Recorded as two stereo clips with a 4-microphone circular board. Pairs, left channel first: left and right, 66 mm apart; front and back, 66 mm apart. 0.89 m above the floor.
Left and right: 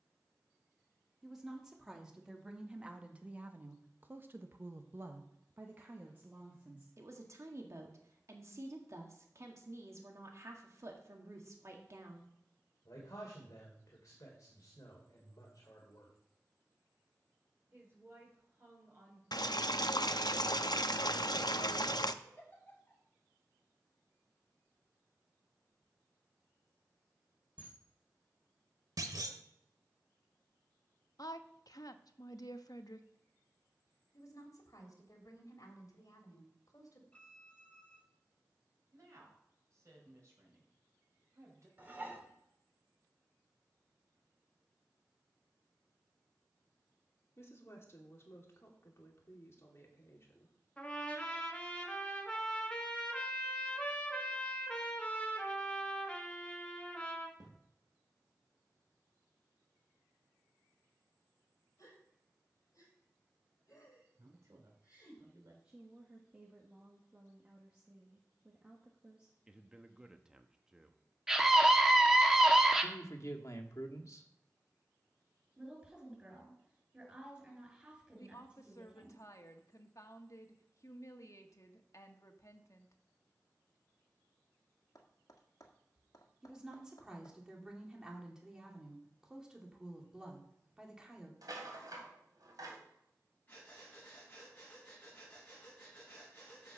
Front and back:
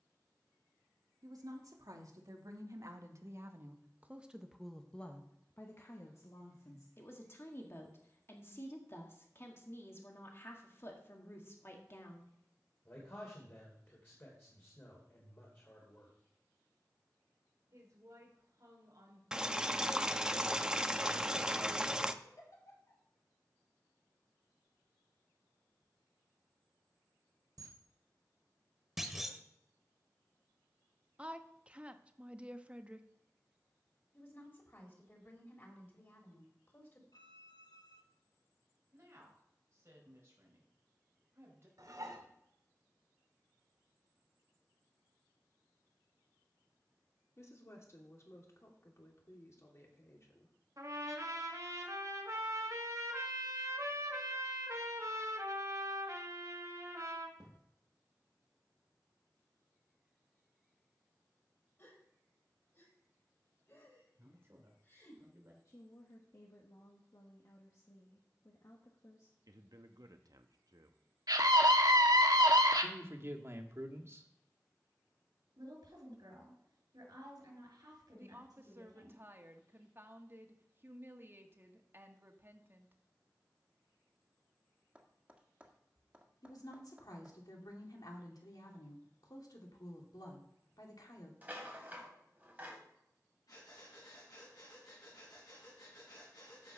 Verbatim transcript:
He was not surprised at their bringing him out into the avenue, close to the pool of blood, by the coyotes long since. It was a tiny boat, and seated thus, Kemp's knees were not half a foot from Ruth's white gown. Well, he cautioned them to expect some snow and much hard work. His wife hung on... I can't, my dear Frederick. He was not surprised at their bringing him out into the avenue, close to... Now, said Miss Rennie, you have... D- Missus Weston was most comfortably pleased on the occasion. She wore her favorite long flowing outer sleeve without the close. It had been a good attempt, too. Can you forgive my imprudence? Little peasant girl, your eyes are not half good enough. The officer retired, confounded, humiliated, and repentant. He was not surprised at their bringing him out into the avenue, close to the pool of blood, by the coyotes.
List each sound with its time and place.
1.2 s a woman speaking: 175° right, 2.5 m; by 6.9 s 25° right, 2.0 m
7.0 s a woman speaking: 50° right, 1.9 m
12.8 s a man speaking: 55° left, 2.5 m
17.7 s a woman speaking: 145° right, 3 m
19.3 s boiling: 100° left, 0.6 m
22.2 s a giggle: 30° left, 3 m
27.6 s a camera shutter: 160° right, 2.5 m
29.0 s a clunk: 95° right, 1.0 m
31.2 s a woman speaking: 110° left, 0.9 m
34.1 s a woman speaking: 55° left, 3.5 m
37.1 s a violin: 15° left, 1.3 m
38.9 s a woman speaking: 130° right, 5 m
41.8 s dishes clattering: 150° right, 1.8 m
47.4 s a woman speaking: 40° left, 2.5 m
50.8 s a trumpet: 160° left, 1.8 m
57.4 s a thud: 105° right, 3 m
61.8 s a gasp: 50° left, 5 m
64.2 s a man speaking: 130° right, 2.5 m
65.7 s a woman speaking: 20° right, 1.5 m
69.5 s a man speaking: 170° right, 0.9 m
71.3 s a scream: 170° right, 1.7 m
72.8 s a man speaking: 130° left, 1.6 m
75.6 s a woman speaking: 165° right, 6 m
78.2 s a woman speaking: 125° left, 1.5 m
85.0 s tapping: 110° left, 1.7 m
86.4 s a woman speaking: 10° right, 2.5 m
91.4 s a rattle: 115° right, 3 m
93.5 s breathing: 25° left, 7.5 m